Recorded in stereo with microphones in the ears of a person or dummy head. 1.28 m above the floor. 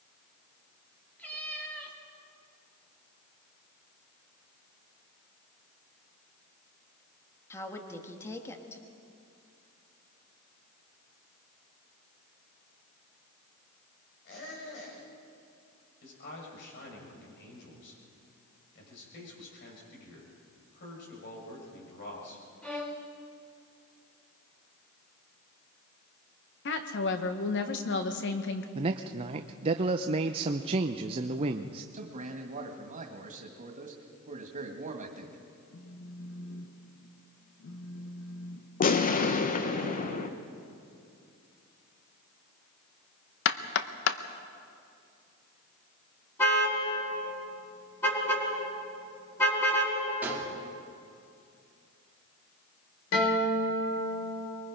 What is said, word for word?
How would Dickie take it? His eyes were shining like an angel's, and his face was transfigured, purged of all earthly dross. Cats, however, will never smell the same thing. The next night, Daedalus made some changes in the wings. Some brandy and water for my horse, said Porthos, for it is very warm, I think.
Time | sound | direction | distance
1.2 | a cat meowing | 15° left (ahead or behind) | 2.5 m
7.5 | a woman speaking | 20° left (ahead or behind) | 1.6 m
14.2 | a squeak | 65° left (ahead or behind) | 5 m
16.0 | a man speaking | 70° left (ahead or behind) | 6 m
22.6 | a violin | 5° left (ahead or behind) | 1.8 m
26.6 | a woman speaking | 60° left (ahead or behind) | 1.5 m
28.8 | a man speaking | 25° right (ahead or behind) | 0.6 m
31.9 | a man speaking | 50° right (ahead or behind) | 2.0 m
35.7 | a phone buzzing | 85° left | 1.6 m
38.8 | an explosion | 40° left (ahead or behind) | 0.9 m
43.5 | knocking | 80° left | 0.8 m
46.4 | a car horn | 20° left (ahead or behind) | 5 m
50.2 | a gunshot | 5° right (ahead or behind) | 2.5 m
53.1 | a guitar | 75° left (ahead or behind) | 6 m